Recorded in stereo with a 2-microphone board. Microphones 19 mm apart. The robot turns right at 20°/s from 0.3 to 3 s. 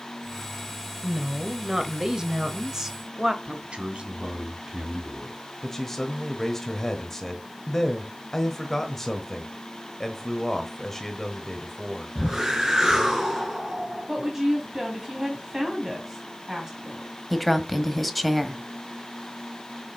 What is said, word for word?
No, not in these mountains. What? Captures the body of Candor. But she suddenly raised her head and said, "There, I have forgotten something," and flew off as she had done the day before. What would you have done if you hadn't found us? Asked Bill. He dropped into his chair.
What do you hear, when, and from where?
1.0 s a woman speaking: 75° right, 0.9 m; by 3.4 s 35° right, 0.9 m
3.5 s a man speaking: 65° right (ahead or behind), 2.5 m
5.6 s a man speaking: 25° left (ahead or behind), 1.2 m
12.2 s a whoosh: 20° right (ahead or behind), 3 m
14.1 s a woman speaking: 25° right (ahead or behind), 2.5 m
17.3 s a woman speaking: 5° left (ahead or behind), 1.3 m